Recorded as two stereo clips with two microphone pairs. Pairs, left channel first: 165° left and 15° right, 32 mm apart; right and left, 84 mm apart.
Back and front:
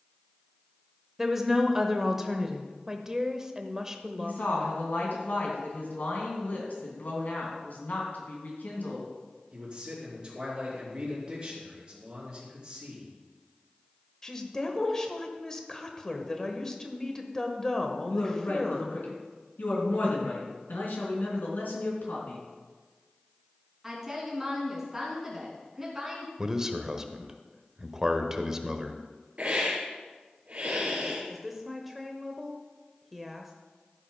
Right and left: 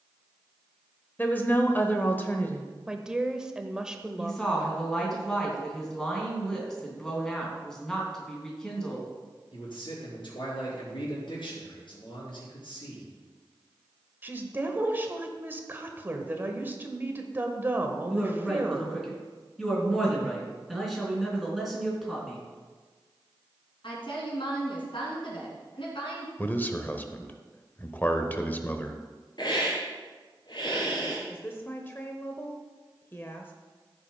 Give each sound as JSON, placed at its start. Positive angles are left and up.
{"t": 1.2, "sound": "a woman speaking", "azimuth_deg": -75, "distance_m": 1.0}
{"t": 2.9, "sound": "a woman speaking", "azimuth_deg": 20, "distance_m": 0.9}
{"t": 4.2, "sound": "a woman speaking", "azimuth_deg": 180, "distance_m": 3.5}
{"t": 9.5, "sound": "a man speaking", "azimuth_deg": -75, "distance_m": 4.5}
{"t": 14.2, "sound": "a woman speaking", "azimuth_deg": 115, "distance_m": 1.2}
{"t": 18.1, "sound": "a man speaking", "azimuth_deg": 175, "distance_m": 3.5}
{"t": 23.8, "sound": "a woman speaking", "azimuth_deg": -95, "distance_m": 3.5}
{"t": 26.4, "sound": "a man speaking", "azimuth_deg": -55, "distance_m": 0.9}
{"t": 29.4, "sound": "a hiss", "azimuth_deg": -60, "distance_m": 3.5}
{"t": 31.3, "sound": "a woman speaking", "azimuth_deg": -90, "distance_m": 0.9}